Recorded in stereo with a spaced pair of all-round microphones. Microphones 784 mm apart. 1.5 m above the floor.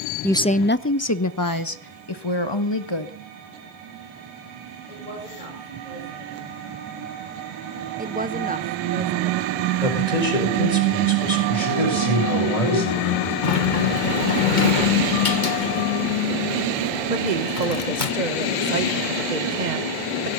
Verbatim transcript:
You say nothing signifies if we're only good. It was enough. It was enough. The petition against peace was, you should have seen how wise they were. But he, full of the stir and excitement of the big camp,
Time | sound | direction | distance
0.2 | a woman speaking | centre (ahead or behind) | 0.7 m
4.9 | a woman speaking | 75° left (ahead or behind) | 6 m
8.0 | a woman speaking | 10° right (ahead or behind) | 0.6 m
9.8 | a man speaking | 55° left (ahead or behind) | 4.5 m
11.5 | a man speaking | 45° left (ahead or behind) | 8.5 m
13.4 | a sliding door | 75° left (ahead or behind) | 1.5 m
17.1 | a woman speaking | 65° right (ahead or behind) | 1.5 m